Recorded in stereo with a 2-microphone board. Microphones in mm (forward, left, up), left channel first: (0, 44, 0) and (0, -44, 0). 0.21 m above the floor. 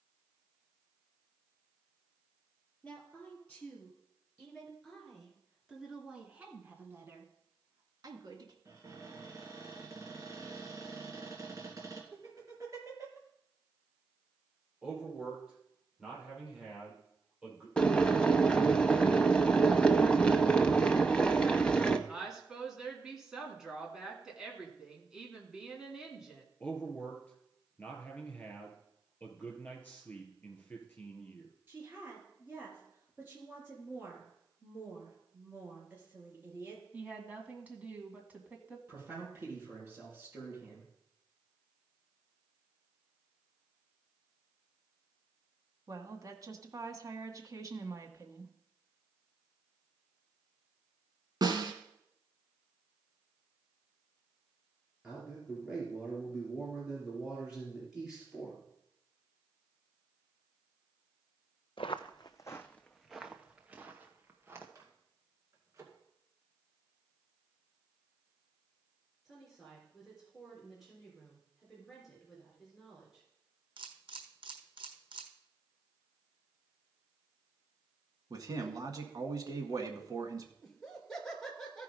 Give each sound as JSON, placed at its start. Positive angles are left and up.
{"t": 2.8, "sound": "a woman speaking", "side_deg": 15, "distance_m": 4.5}
{"t": 8.7, "sound": "a cupboard door", "side_deg": -40, "distance_m": 3.0}
{"t": 12.1, "sound": "laughter", "side_deg": -40, "distance_m": 4.5}
{"t": 14.8, "sound": "a man speaking", "side_deg": -5, "distance_m": 5.5}
{"t": 17.8, "sound": "boiling", "side_deg": 10, "distance_m": 0.7}
{"t": 22.1, "sound": "a woman speaking", "side_deg": -5, "distance_m": 2.5}
{"t": 26.6, "sound": "a man speaking", "side_deg": 15, "distance_m": 4.0}
{"t": 31.7, "sound": "a woman speaking", "side_deg": -20, "distance_m": 4.5}
{"t": 36.9, "sound": "a woman speaking", "side_deg": -20, "distance_m": 2.0}
{"t": 38.9, "sound": "a man speaking", "side_deg": -25, "distance_m": 7.0}
{"t": 45.9, "sound": "a woman speaking", "side_deg": -45, "distance_m": 1.3}
{"t": 51.4, "sound": "a snare drum", "side_deg": -50, "distance_m": 2.0}
{"t": 55.0, "sound": "a man speaking", "side_deg": -10, "distance_m": 3.5}
{"t": 61.8, "sound": "footsteps", "side_deg": 75, "distance_m": 0.8}
{"t": 64.8, "sound": "a microwave", "side_deg": -35, "distance_m": 2.5}
{"t": 69.2, "sound": "a woman speaking", "side_deg": -5, "distance_m": 3.5}
{"t": 73.8, "sound": "a camera shutter", "side_deg": -70, "distance_m": 1.5}
{"t": 78.3, "sound": "a man speaking", "side_deg": -50, "distance_m": 1.6}
{"t": 80.6, "sound": "laughter", "side_deg": 5, "distance_m": 2.5}